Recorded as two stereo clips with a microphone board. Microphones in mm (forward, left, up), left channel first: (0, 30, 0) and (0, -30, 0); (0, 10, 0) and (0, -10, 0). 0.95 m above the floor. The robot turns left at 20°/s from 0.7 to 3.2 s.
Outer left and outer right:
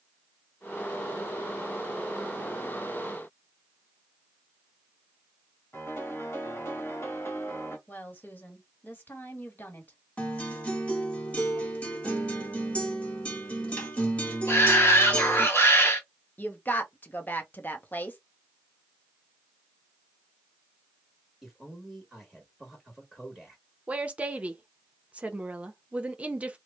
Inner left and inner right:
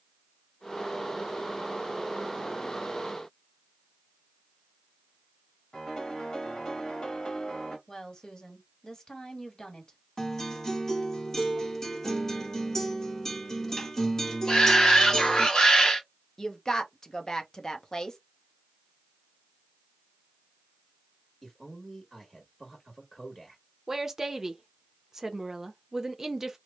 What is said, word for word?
Well, Susan, this time you've done it. You've got to go back to that place. If only I had thought of a Kodak. Where's Davy? Said Marilla, with an indifferent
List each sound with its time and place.
5.7 s a piano: 40° left (ahead or behind), 1.5 m
7.9 s a woman speaking: 35° left (ahead or behind), 1.5 m
10.2 s a guitar: 25° left (ahead or behind), 1.2 m
14.5 s a shout: 40° left (ahead or behind), 1.7 m
16.4 s a woman speaking: 30° left (ahead or behind), 0.9 m
21.4 s a man speaking: centre (ahead or behind), 1.2 m
23.9 s a woman speaking: 25° right (ahead or behind), 0.7 m